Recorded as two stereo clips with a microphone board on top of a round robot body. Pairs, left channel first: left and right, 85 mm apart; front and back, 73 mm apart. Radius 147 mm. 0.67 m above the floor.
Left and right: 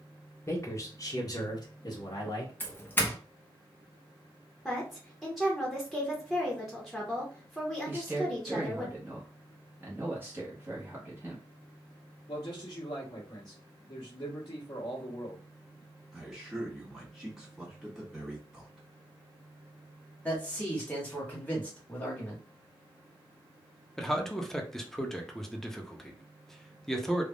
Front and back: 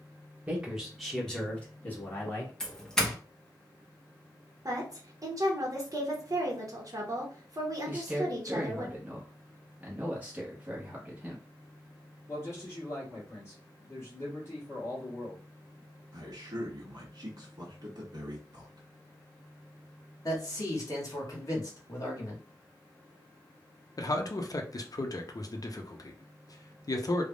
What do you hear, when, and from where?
0.5 s a man speaking: 120° left, 1.0 m; by 2.5 s 55° left, 1.6 m
2.6 s a doorbell: 75° left, 1.0 m
4.7 s a woman speaking: straight behind, 1.0 m
7.9 s a man speaking: 130° right, 1.1 m
12.3 s a man speaking: 55° left, 1.4 m
16.1 s a man speaking: 175° right, 1.4 m
20.2 s a man speaking: 25° left, 1.7 m
24.0 s a man speaking: 5° left, 0.7 m